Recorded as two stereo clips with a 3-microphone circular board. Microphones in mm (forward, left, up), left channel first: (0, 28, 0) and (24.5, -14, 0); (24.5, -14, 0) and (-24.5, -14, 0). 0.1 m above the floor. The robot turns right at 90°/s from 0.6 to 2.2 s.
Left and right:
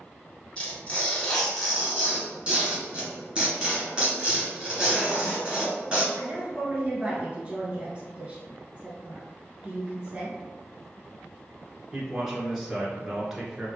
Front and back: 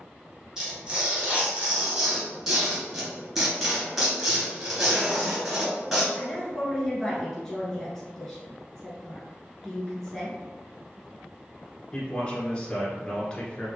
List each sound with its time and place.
0.6 s tearing paper: 110° left, 1.7 m; by 6.0 s 105° right, 1.7 m
6.2 s a woman speaking: 70° right, 1.2 m
11.9 s a man speaking: 5° left, 1.1 m